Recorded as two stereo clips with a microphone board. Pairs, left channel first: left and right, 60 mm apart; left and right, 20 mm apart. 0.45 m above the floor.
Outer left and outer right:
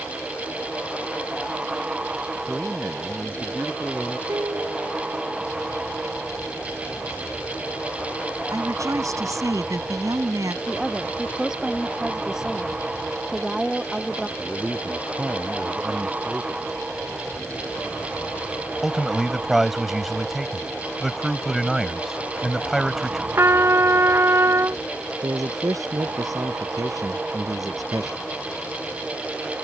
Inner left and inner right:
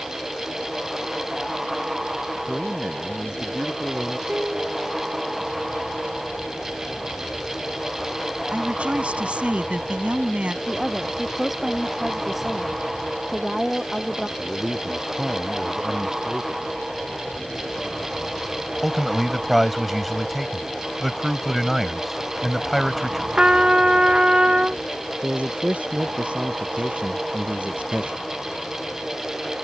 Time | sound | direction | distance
2.5 | a man speaking | 30° right (ahead or behind) | ?
4.3 | a piano | 80° right | ?
8.5 | a woman speaking | 70° right (ahead or behind) | ?
10.7 | a woman speaking | 10° right (ahead or behind) | ?
14.4 | a man speaking | 30° right (ahead or behind) | ?
18.8 | a man speaking | 5° right (ahead or behind) | ?
23.4 | a trumpet | 50° right (ahead or behind) | ?
25.2 | a man speaking | 80° right | ?